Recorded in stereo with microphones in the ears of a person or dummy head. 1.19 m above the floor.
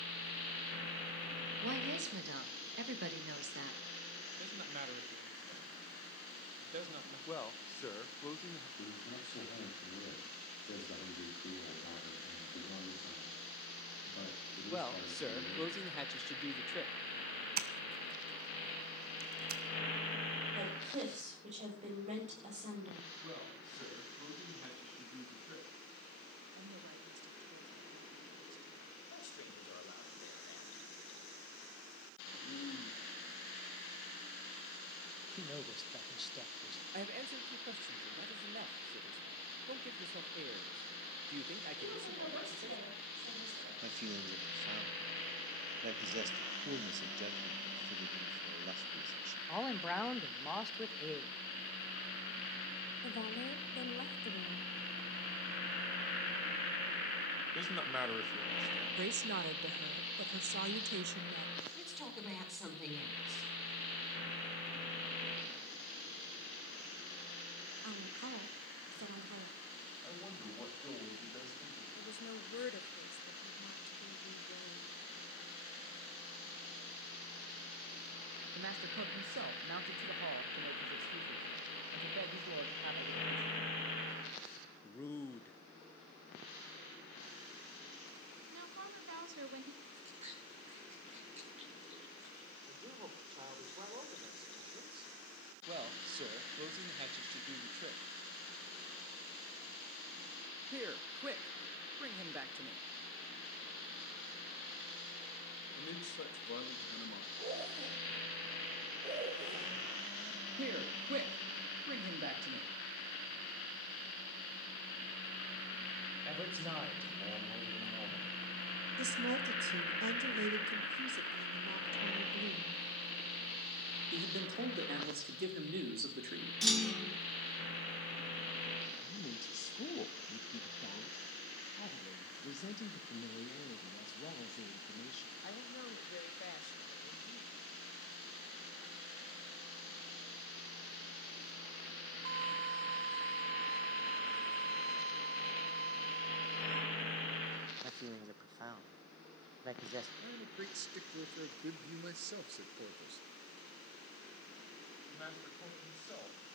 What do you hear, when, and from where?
1.6 s a woman speaking: 65° right (ahead or behind), 1.8 m
4.4 s a man speaking: 50° right (ahead or behind), 1.8 m
7.3 s a man speaking: 15° left (ahead or behind), 0.6 m
8.8 s a man speaking: 50° left (ahead or behind), 3 m
14.7 s a man speaking: centre (ahead or behind), 0.6 m
17.6 s scissors: 50° right (ahead or behind), 0.6 m
20.6 s a woman speaking: 40° right (ahead or behind), 7.5 m
23.2 s a man speaking: 40° right (ahead or behind), 8.5 m
26.6 s a woman speaking: 70° right (ahead or behind), 1.7 m
29.1 s a man speaking: 90° left, 4.5 m
32.3 s a man speaking: 65° left (ahead or behind), 3 m
35.3 s a man speaking: centre (ahead or behind), 1.2 m
36.9 s a man speaking: 40° right (ahead or behind), 1.0 m
41.8 s a woman speaking: 80° right, 9.5 m
43.8 s a man speaking: 50° right (ahead or behind), 1.1 m
49.5 s a man speaking: centre (ahead or behind), 1.0 m
53.0 s a woman speaking: 50° left (ahead or behind), 1.1 m
57.5 s a man speaking: 5° right (ahead or behind), 1.8 m
59.0 s a woman speaking: 60° right (ahead or behind), 0.8 m
61.8 s a man speaking: centre (ahead or behind), 6 m
67.8 s a woman speaking: 75° right (ahead or behind), 1.7 m
70.0 s a man speaking: 5° left (ahead or behind), 6 m
72.0 s a woman speaking: 60° left (ahead or behind), 0.9 m
78.5 s a man speaking: 80° right, 0.9 m
84.8 s a man speaking: 15° left (ahead or behind), 0.7 m
88.5 s a woman speaking: 75° right (ahead or behind), 2 m
89.8 s chewing: 40° right (ahead or behind), 7.5 m
92.7 s a man speaking: 35° right (ahead or behind), 3.5 m
95.7 s a man speaking: 35° right (ahead or behind), 1.3 m
100.7 s a man speaking: 15° right (ahead or behind), 0.5 m
105.8 s a man speaking: 75° left (ahead or behind), 2 m
107.4 s a zipper: 35° right (ahead or behind), 1.8 m
110.6 s a man speaking: 55° right (ahead or behind), 2 m
116.2 s a man speaking: 10° right (ahead or behind), 5.5 m
119.0 s a woman speaking: 70° right (ahead or behind), 1.7 m
124.1 s a man speaking: 55° right (ahead or behind), 3 m
126.6 s a clunk: centre (ahead or behind), 0.9 m
129.0 s a woman speaking: 45° left (ahead or behind), 1.3 m
135.4 s a woman speaking: 65° left (ahead or behind), 1.3 m
142.2 s a violin: 65° right (ahead or behind), 2.5 m
147.8 s a man speaking: 25° right (ahead or behind), 0.7 m
150.2 s a man speaking: 55° right (ahead or behind), 1.0 m
155.1 s a man speaking: 10° left (ahead or behind), 6 m